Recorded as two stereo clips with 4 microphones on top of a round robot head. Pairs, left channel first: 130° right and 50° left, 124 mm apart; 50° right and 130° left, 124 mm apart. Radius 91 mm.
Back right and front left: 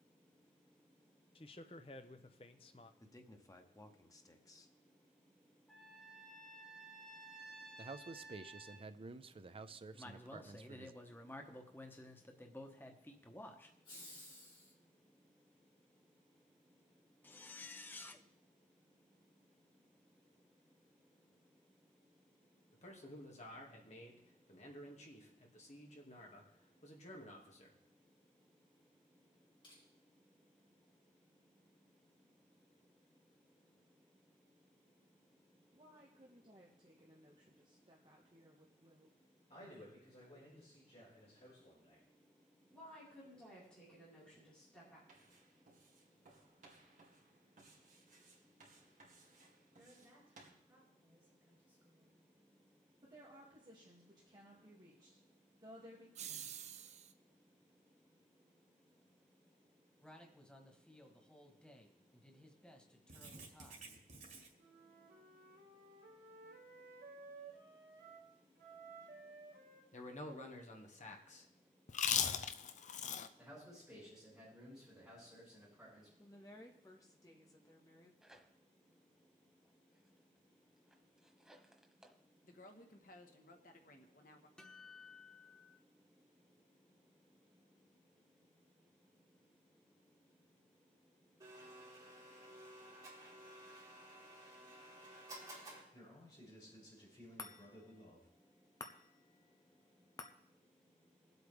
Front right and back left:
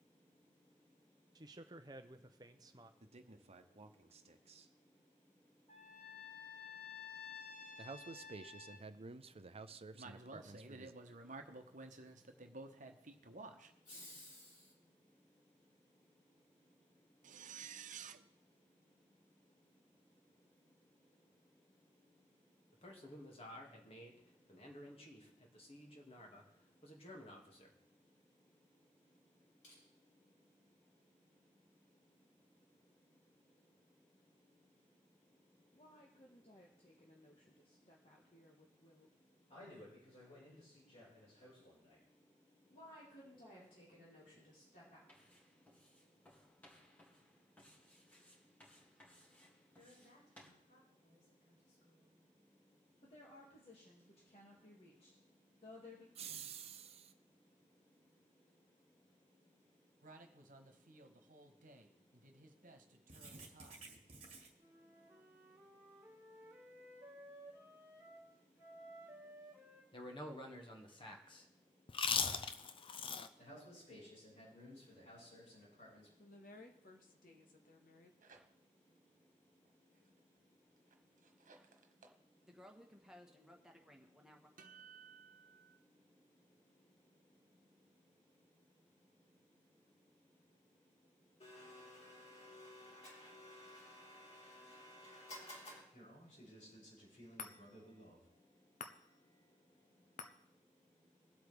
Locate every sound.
1.4 s a man speaking: 170° right, 0.5 m
3.0 s a man speaking: 165° left, 1.0 m
5.7 s a trumpet: 45° right, 0.8 m
7.8 s a man speaking: 90° left, 0.5 m
9.9 s a man speaking: 155° left, 1.0 m
13.8 s laughter: 75° right, 5.5 m
17.2 s a zipper: 155° left, 0.5 m
22.7 s a man speaking: 95° right, 2.5 m
29.6 s crushing: 75° right, 7.5 m
35.7 s a woman speaking: 5° right, 1.1 m
39.5 s a man speaking: 90° right, 5 m
42.7 s a woman speaking: 45° right, 4.5 m
45.1 s writing: 25° left, 2.5 m
49.7 s a woman speaking: 30° right, 9 m
53.0 s a woman speaking: 10° right, 2.5 m
56.1 s laughter: 85° left, 0.7 m
60.0 s a man speaking: 150° left, 1.3 m
63.1 s writing: 80° left, 1.9 m
64.6 s a flute: 55° left, 2 m
69.9 s a man speaking: 100° right, 1.8 m
71.9 s chewing: 100° right, 0.6 m
73.4 s a man speaking: 35° right, 9 m
76.2 s a woman speaking: 65° right, 1.4 m
78.2 s tearing paper: 135° left, 1.3 m
82.4 s a woman speaking: 145° right, 1.2 m
84.6 s a guitar: 150° left, 1.1 m
91.4 s a blender: 10° right, 4 m
95.9 s a man speaking: 70° right, 7.5 m
97.4 s a chime: 65° right, 0.8 m